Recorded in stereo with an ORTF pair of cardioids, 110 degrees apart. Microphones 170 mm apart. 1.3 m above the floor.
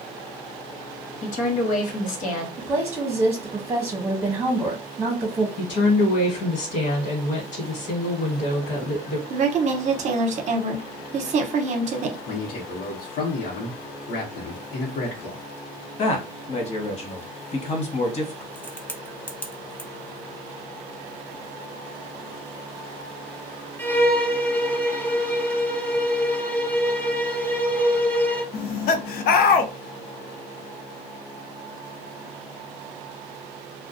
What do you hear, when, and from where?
1.2 s a woman speaking: 50° left, 1.0 m
2.6 s a woman speaking: 20° right, 1.0 m
5.6 s a woman speaking: 55° left, 1.2 m
9.3 s a woman speaking: 45° right, 0.8 m
12.3 s a man speaking: 70° left, 0.9 m
16.0 s a man speaking: 40° left, 1.0 m
18.6 s a crack: 10° left, 0.7 m
23.8 s a violin: 10° left, 0.6 m
28.5 s laughter: 65° left, 0.6 m